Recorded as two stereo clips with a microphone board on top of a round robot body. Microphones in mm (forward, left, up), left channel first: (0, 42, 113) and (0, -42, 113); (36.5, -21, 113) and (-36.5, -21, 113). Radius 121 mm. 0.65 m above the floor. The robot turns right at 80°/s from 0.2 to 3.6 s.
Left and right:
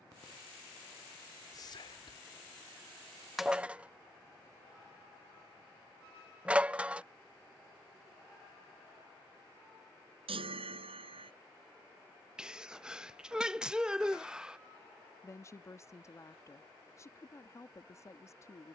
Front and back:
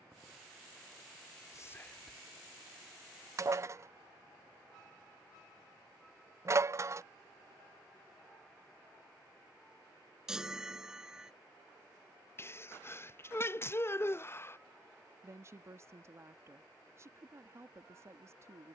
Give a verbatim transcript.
Then she burst into laughter. She could not help it, the sight was too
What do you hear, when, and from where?
1.5 s whispering: 45° left; by 2.3 s 105° left
3.4 s dishes clattering: 175° right; by 7.0 s 160° right
10.3 s a chime: 100° right
12.4 s a sneeze: 15° right
15.2 s a woman speaking: 135° left